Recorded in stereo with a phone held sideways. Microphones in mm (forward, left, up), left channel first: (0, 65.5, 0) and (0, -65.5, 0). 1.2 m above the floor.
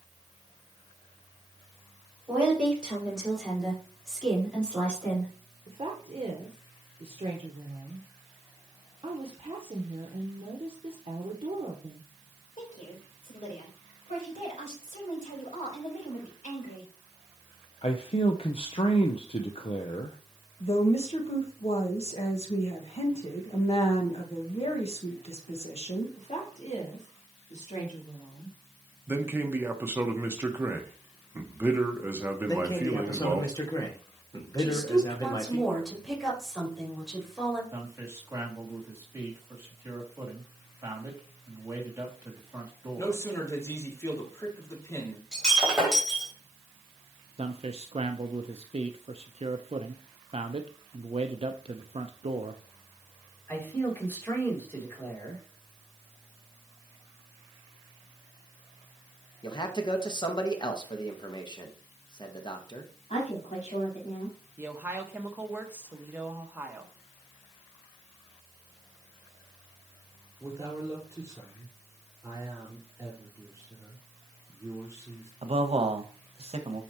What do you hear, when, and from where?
2.3 s a woman speaking: 10° right (ahead or behind), 4.5 m; by 5.3 s 15° left (ahead or behind), 4 m
5.7 s a woman speaking: 45° right (ahead or behind), 1.0 m
12.6 s a woman speaking: 75° left (ahead or behind), 4 m
17.8 s a man speaking: 50° left (ahead or behind), 0.6 m
20.6 s a woman speaking: 50° left (ahead or behind), 1.6 m
26.2 s a woman speaking: 60° left (ahead or behind), 3 m
29.1 s a man speaking: 15° right (ahead or behind), 1.2 m
32.5 s a man speaking: 30° left (ahead or behind), 1.8 m
34.6 s a woman speaking: centre (ahead or behind), 4.5 m
37.7 s a man speaking: 20° right (ahead or behind), 3 m
43.0 s a man speaking: 25° left (ahead or behind), 2.5 m
45.3 s breaking glass: 5° right (ahead or behind), 3.5 m
47.4 s a man speaking: 45° right (ahead or behind), 0.6 m
53.5 s a man speaking: 20° left (ahead or behind), 3 m
59.4 s a man speaking: 35° left (ahead or behind), 1.2 m
63.1 s a woman speaking: 65° left (ahead or behind), 3.5 m
64.6 s a woman speaking: 15° right (ahead or behind), 1.4 m
70.4 s a man speaking: 20° right (ahead or behind), 4.5 m
75.4 s a man speaking: 50° right (ahead or behind), 1.0 m